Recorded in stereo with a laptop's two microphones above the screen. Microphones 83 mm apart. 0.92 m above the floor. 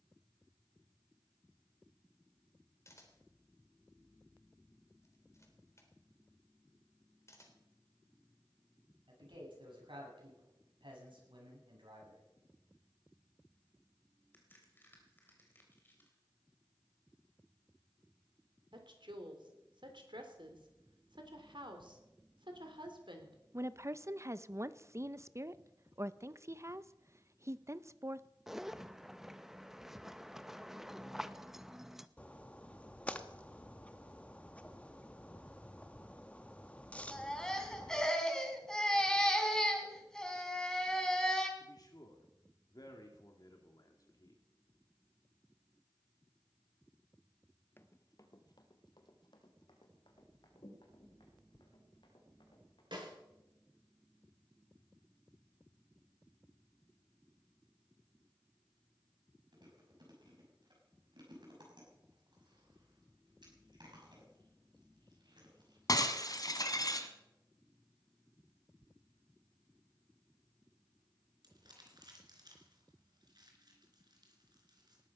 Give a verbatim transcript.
At the gates there was a crowd of people, peasants, women, and drivers. Such jewels, such dresses, such a house, such a husband. When a person has once seen a spirit, or thinks he has, he thenceforth... To be sure, very formidable, answered he.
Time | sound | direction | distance
2.9 | a camera shutter | 35° left (ahead or behind) | 4 m
9.1 | a man speaking | 80° right | 8 m
14.3 | a crack | 25° left (ahead or behind) | 3 m
18.7 | a woman speaking | 75° right (ahead or behind) | 3 m
23.5 | a woman speaking | 35° right (ahead or behind) | 0.6 m
28.5 | a zipper | 5° right (ahead or behind) | 0.5 m
32.2 | a splash | 15° left (ahead or behind) | 0.8 m
37.1 | a baby crying | 10° left (ahead or behind) | 3.5 m
41.6 | a man speaking | 50° left (ahead or behind) | 2.5 m
47.8 | running footsteps | 30° left (ahead or behind) | 1.0 m
52.9 | a snare drum | 70° right (ahead or behind) | 8.5 m
59.5 | chewing | 60° right (ahead or behind) | 6 m
65.9 | breaking glass | 50° left (ahead or behind) | 1.9 m
71.4 | crumpling | 55° right (ahead or behind) | 3.5 m